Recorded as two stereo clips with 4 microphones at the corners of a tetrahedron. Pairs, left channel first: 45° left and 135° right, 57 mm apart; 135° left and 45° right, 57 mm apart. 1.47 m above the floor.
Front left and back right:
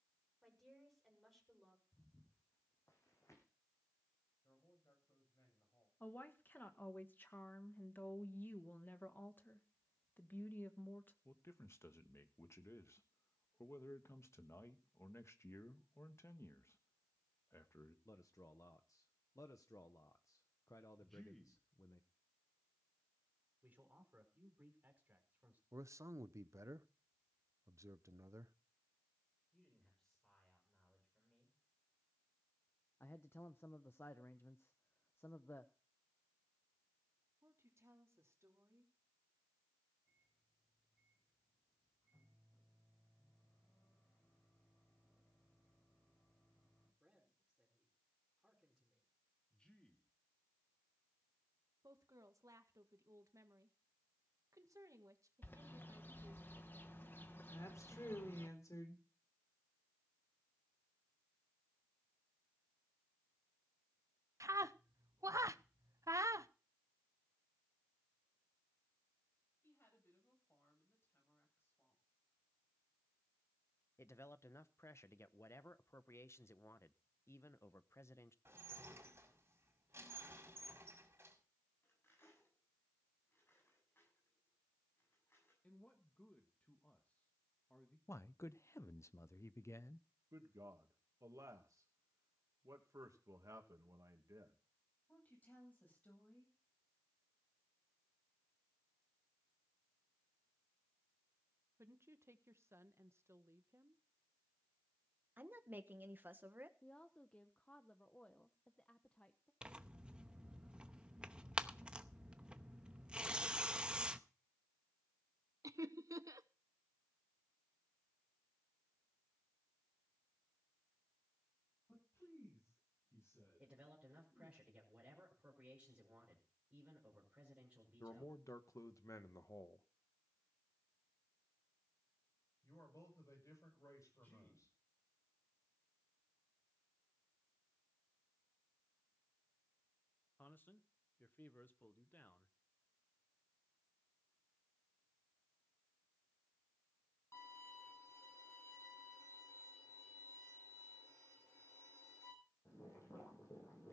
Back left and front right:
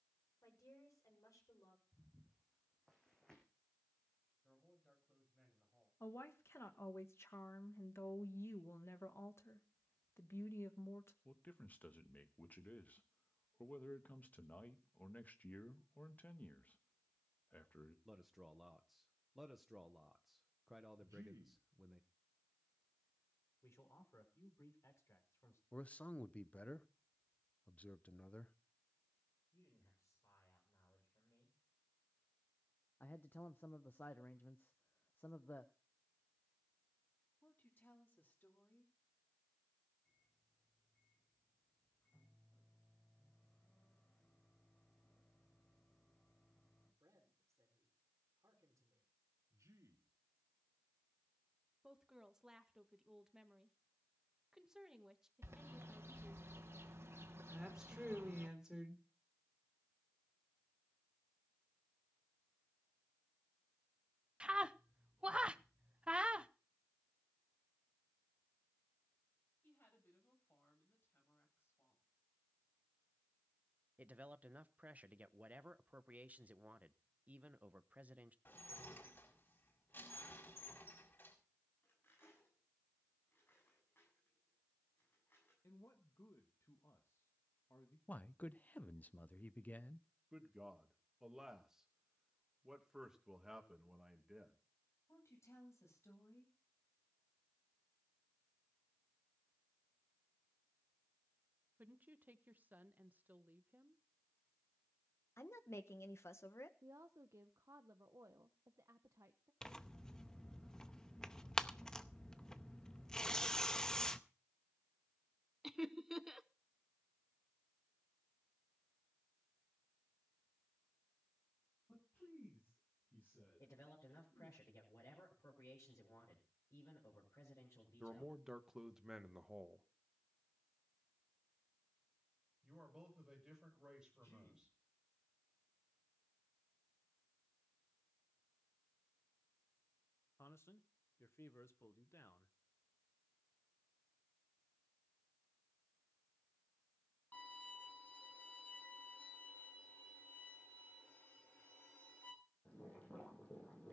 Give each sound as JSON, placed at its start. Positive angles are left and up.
{"t": 0.4, "sound": "a woman speaking", "azimuth_deg": 135, "distance_m": 6.5}
{"t": 1.9, "sound": "footsteps", "azimuth_deg": 50, "distance_m": 4.0}
{"t": 4.4, "sound": "a man speaking", "azimuth_deg": 55, "distance_m": 8.0}
{"t": 6.0, "sound": "a woman speaking", "azimuth_deg": 100, "distance_m": 1.6}
{"t": 11.2, "sound": "a man speaking", "azimuth_deg": 75, "distance_m": 1.4}
{"t": 18.1, "sound": "a man speaking", "azimuth_deg": 45, "distance_m": 0.9}
{"t": 21.0, "sound": "a man speaking", "azimuth_deg": -35, "distance_m": 1.2}
{"t": 23.6, "sound": "a man speaking", "azimuth_deg": 170, "distance_m": 4.0}
{"t": 25.7, "sound": "a man speaking", "azimuth_deg": -160, "distance_m": 0.7}
{"t": 29.5, "sound": "a man speaking", "azimuth_deg": 125, "distance_m": 7.5}
{"t": 33.0, "sound": "a man speaking", "azimuth_deg": 85, "distance_m": 0.7}
{"t": 37.4, "sound": "a woman speaking", "azimuth_deg": -170, "distance_m": 4.0}
{"t": 40.0, "sound": "a microwave", "azimuth_deg": 75, "distance_m": 7.0}
{"t": 47.0, "sound": "a man speaking", "azimuth_deg": -45, "distance_m": 4.0}
{"t": 49.5, "sound": "a man speaking", "azimuth_deg": -25, "distance_m": 2.5}
{"t": 51.8, "sound": "a woman speaking", "azimuth_deg": -125, "distance_m": 1.7}
{"t": 55.4, "sound": "a bird", "azimuth_deg": -5, "distance_m": 1.3}
{"t": 57.5, "sound": "a woman speaking", "azimuth_deg": 35, "distance_m": 4.0}
{"t": 64.4, "sound": "a scream", "azimuth_deg": -115, "distance_m": 0.7}
{"t": 69.6, "sound": "a woman speaking", "azimuth_deg": 90, "distance_m": 9.0}
{"t": 74.0, "sound": "a man speaking", "azimuth_deg": 15, "distance_m": 0.8}
{"t": 78.5, "sound": "dishes clattering", "azimuth_deg": -175, "distance_m": 6.0}
{"t": 81.8, "sound": "cutlery clinking", "azimuth_deg": 90, "distance_m": 7.5}
{"t": 85.6, "sound": "a man speaking", "azimuth_deg": 105, "distance_m": 1.6}
{"t": 88.1, "sound": "a man speaking", "azimuth_deg": 75, "distance_m": 0.6}
{"t": 90.3, "sound": "a man speaking", "azimuth_deg": -125, "distance_m": 2.5}
{"t": 95.1, "sound": "a woman speaking", "azimuth_deg": 105, "distance_m": 9.0}
{"t": 101.8, "sound": "a woman speaking", "azimuth_deg": -100, "distance_m": 1.0}
{"t": 105.4, "sound": "a woman speaking", "azimuth_deg": 170, "distance_m": 1.3}
{"t": 106.8, "sound": "a woman speaking", "azimuth_deg": -20, "distance_m": 0.9}
{"t": 109.6, "sound": "tearing paper", "azimuth_deg": -170, "distance_m": 0.8}
{"t": 115.6, "sound": "laughter", "azimuth_deg": -125, "distance_m": 0.8}
{"t": 121.9, "sound": "a man speaking", "azimuth_deg": 80, "distance_m": 10.0}
{"t": 123.6, "sound": "a man speaking", "azimuth_deg": 160, "distance_m": 5.5}
{"t": 128.0, "sound": "a man speaking", "azimuth_deg": 40, "distance_m": 1.2}
{"t": 132.6, "sound": "a man speaking", "azimuth_deg": 35, "distance_m": 7.5}
{"t": 134.1, "sound": "a man speaking", "azimuth_deg": 100, "distance_m": 7.0}
{"t": 140.4, "sound": "a man speaking", "azimuth_deg": 100, "distance_m": 1.1}
{"t": 147.3, "sound": "a violin", "azimuth_deg": 75, "distance_m": 10.0}
{"t": 152.7, "sound": "boiling", "azimuth_deg": 75, "distance_m": 8.0}